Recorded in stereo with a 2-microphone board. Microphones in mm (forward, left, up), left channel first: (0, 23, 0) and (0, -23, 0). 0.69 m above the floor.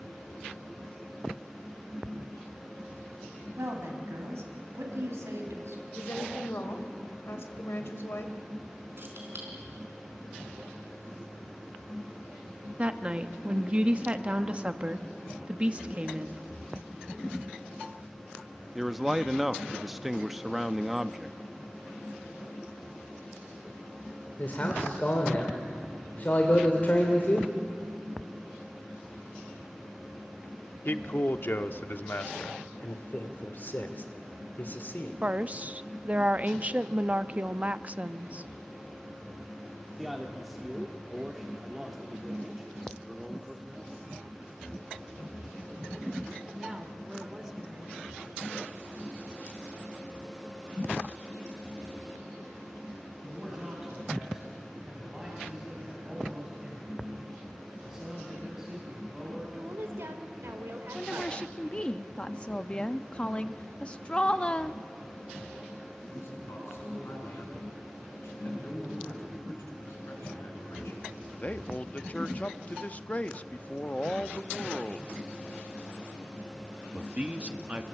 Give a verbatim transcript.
Well, then, girls, what do you say? Is anything wrong? Asked the rancher's wife. That night, when Beauty sat down to supper, the Beast came in. There is light enough to distinguish surrounding objects. This house is gone now. Shall I go to the train with you? Keep cool, Joe, said his master. And think of six. He's a seat. First, there are ancient monarchical maxims. She either concealed or she had lost the image of her own personality. Now, where was she can be, thought Sylvia, calling Estrella. They hold the church up to disgrace before all the world. With these, I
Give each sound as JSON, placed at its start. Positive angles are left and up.
{"t": 3.6, "sound": "a woman speaking", "side_deg": -80, "distance_m": 5.5}
{"t": 6.0, "sound": "a woman speaking", "side_deg": 65, "distance_m": 2.5}
{"t": 9.0, "sound": "keys jangling", "side_deg": -60, "distance_m": 4.5}
{"t": 12.8, "sound": "a woman speaking", "side_deg": -30, "distance_m": 1.2}
{"t": 18.8, "sound": "a man speaking", "side_deg": -5, "distance_m": 0.7}
{"t": 24.4, "sound": "a man speaking", "side_deg": 40, "distance_m": 2.5}
{"t": 30.9, "sound": "a man speaking", "side_deg": 50, "distance_m": 1.2}
{"t": 32.8, "sound": "a man speaking", "side_deg": 45, "distance_m": 2.5}
{"t": 35.2, "sound": "a woman speaking", "side_deg": -35, "distance_m": 0.5}
{"t": 40.0, "sound": "a man speaking", "side_deg": 0, "distance_m": 2.0}
{"t": 46.5, "sound": "a woman speaking", "side_deg": -10, "distance_m": 2.5}
{"t": 53.2, "sound": "a man speaking", "side_deg": -15, "distance_m": 4.0}
{"t": 59.5, "sound": "a woman speaking", "side_deg": -65, "distance_m": 3.0}
{"t": 61.0, "sound": "a woman speaking", "side_deg": 25, "distance_m": 0.8}
{"t": 66.1, "sound": "a man speaking", "side_deg": 70, "distance_m": 7.5}
{"t": 71.4, "sound": "a man speaking", "side_deg": 30, "distance_m": 0.6}
{"t": 76.9, "sound": "a man speaking", "side_deg": -30, "distance_m": 1.3}